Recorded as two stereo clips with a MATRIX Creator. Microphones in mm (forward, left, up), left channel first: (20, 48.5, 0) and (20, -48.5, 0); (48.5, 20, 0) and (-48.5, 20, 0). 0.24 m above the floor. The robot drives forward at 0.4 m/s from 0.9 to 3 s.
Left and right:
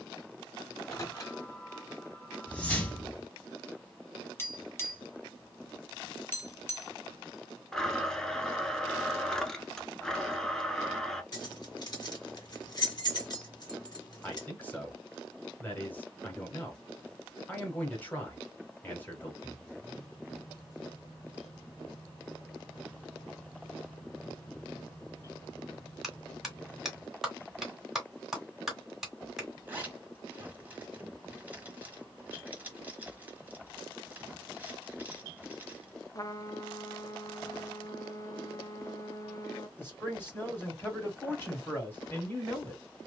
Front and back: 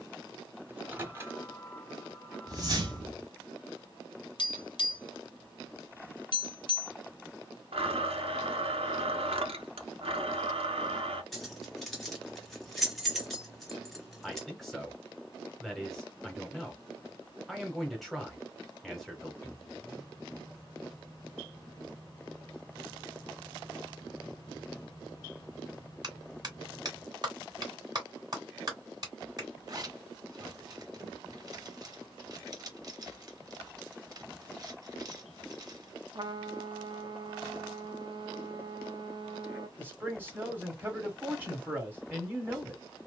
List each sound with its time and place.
0.7 s a microwave: 120° left, 1.1 m; by 1.4 s 130° left, 1.1 m
2.5 s a whoosh: 160° left, 1.1 m; by 3.2 s 165° left, 1.2 m
4.4 s tapping: 25° left, 1.2 m
7.7 s a blender: 175° left, 0.7 m
11.3 s keys jangling: 85° left, 1.3 m
14.2 s a man speaking: 85° left, 0.9 m
19.4 s a microwave: 65° left, 2.0 m
26.0 s a clap: 175° right, 1.6 m
29.7 s a zipper: 155° right, 1.1 m
36.1 s a trumpet: 140° left, 0.5 m
39.8 s a man speaking: 130° left, 1.7 m